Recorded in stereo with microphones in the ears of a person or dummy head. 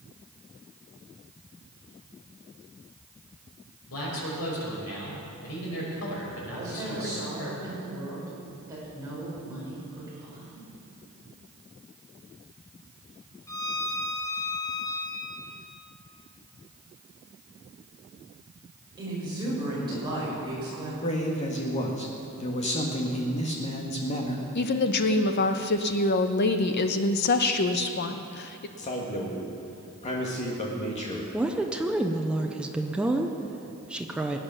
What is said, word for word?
Blacks were close to him now, and even their color could not be stored. Sorrow in a world that no money could buy. In exuberant delight, we exclaimed, brave as he was, there was something in this man's manner. Even the dream of our fifty-year-old lady is an incestuous one. It's primacy of nature. What a time the lark has been gone, she cried.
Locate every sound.
3.9 s a man speaking: 90° left, 6 m
6.5 s a woman speaking: 10° right (ahead or behind), 6 m
13.5 s a violin: 20° left (ahead or behind), 0.5 m
19.0 s a woman speaking: 15° right (ahead or behind), 6 m
21.0 s a man speaking: 40° left (ahead or behind), 1.9 m
24.6 s a woman speaking: 60° left (ahead or behind), 0.9 m
28.8 s a man speaking: 40° left (ahead or behind), 2.5 m
31.3 s a woman speaking: 10° right (ahead or behind), 0.6 m